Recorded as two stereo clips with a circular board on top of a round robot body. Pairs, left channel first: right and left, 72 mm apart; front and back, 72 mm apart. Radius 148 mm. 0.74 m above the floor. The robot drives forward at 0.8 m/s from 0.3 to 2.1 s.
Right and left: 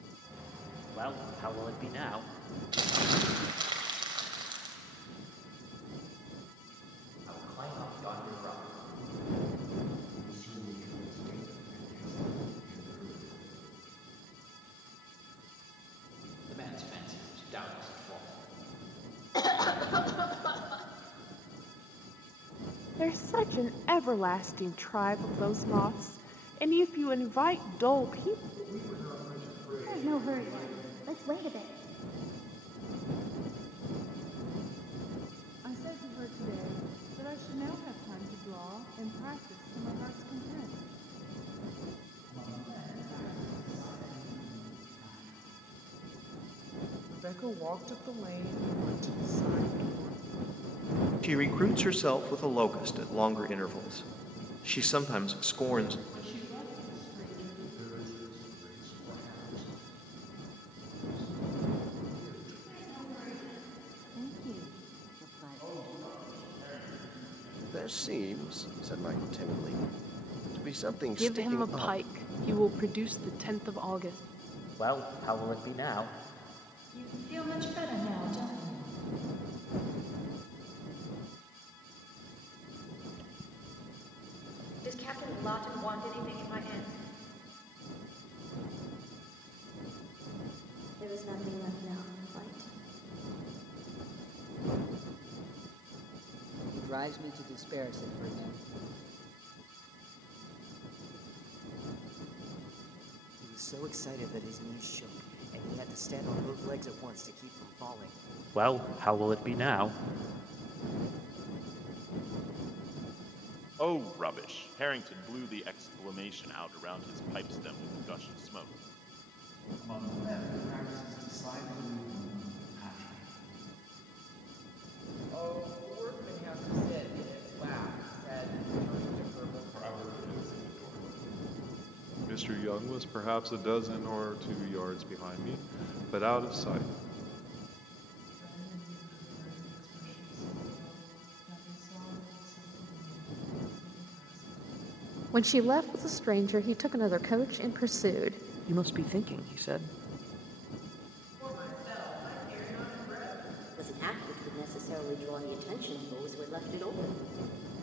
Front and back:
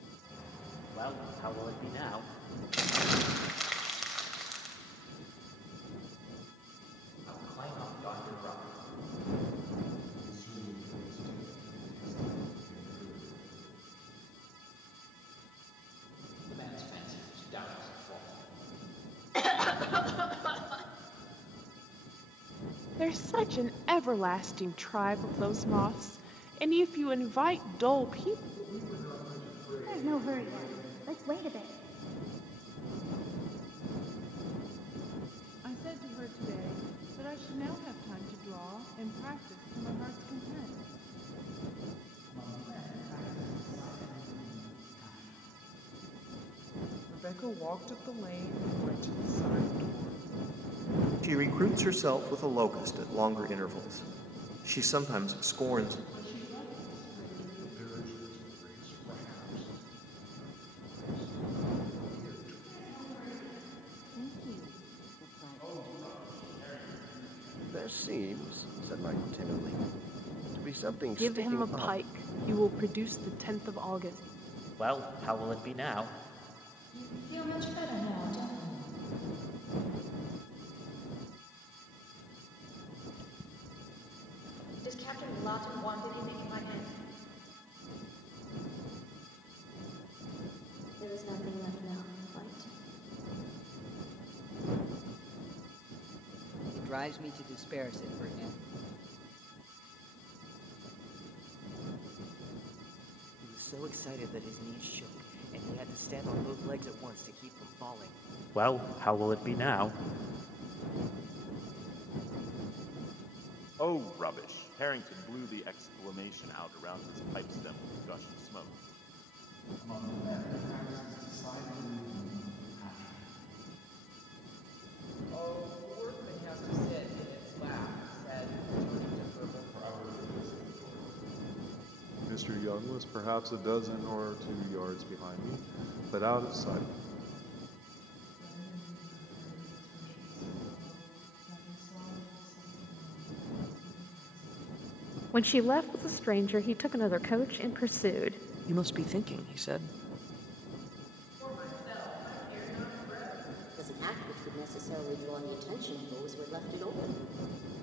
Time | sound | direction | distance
0.9 | a man speaking | 5° left | 3 m
2.7 | crumpling | 90° left | 3 m
7.3 | a man speaking | 40° left | 5.5 m
10.2 | a man speaking | 15° right | 9 m
16.5 | a man speaking | 10° left | 3.5 m
19.3 | a cough | 80° right | 1.2 m
23.0 | a woman speaking | 100° right | 0.5 m
28.6 | a woman speaking | 20° left | 8.5 m
29.9 | a woman speaking | 130° left | 1.3 m
35.6 | a woman speaking | 115° left | 1.2 m
42.3 | a man speaking | 80° left | 7 m
47.1 | a woman speaking | 50° left | 1.6 m
51.2 | a man speaking | 160° right | 1.2 m
56.1 | a woman speaking | 5° left | 7.5 m
57.8 | a man speaking | 75° left | 5.5 m
62.7 | a woman speaking | 10° right | 7.5 m
64.2 | a woman speaking | 10° left | 1.4 m
65.6 | a man speaking | 55° left | 5 m
67.7 | a man speaking | 160° left | 0.6 m
71.2 | a woman speaking | 145° left | 0.7 m
74.8 | a man speaking | 90° right | 1.5 m
76.9 | a woman speaking | 10° left | 3.5 m
83.0 | footsteps | straight behind | 1.1 m
84.8 | a woman speaking | 20° right | 3.5 m
91.0 | a woman speaking | 35° left | 2 m
96.7 | a man speaking | 100° left | 1.1 m
103.4 | a man speaking | 125° left | 1.0 m
108.5 | a man speaking | 30° left | 0.8 m
113.8 | a man speaking | straight ahead | 0.9 m
119.8 | a man speaking | straight ahead | 8.5 m
125.3 | a woman speaking | 30° left | 4 m
129.7 | a man speaking | 165° left | 5.5 m
132.2 | a man speaking | 170° left | 1.0 m
138.4 | a woman speaking | 5° left | 5 m
145.3 | a woman speaking | 60° left | 0.7 m
148.7 | a man speaking | 110° left | 0.6 m
151.4 | a woman speaking | 25° left | 9.5 m
153.8 | a woman speaking | 150° left | 3 m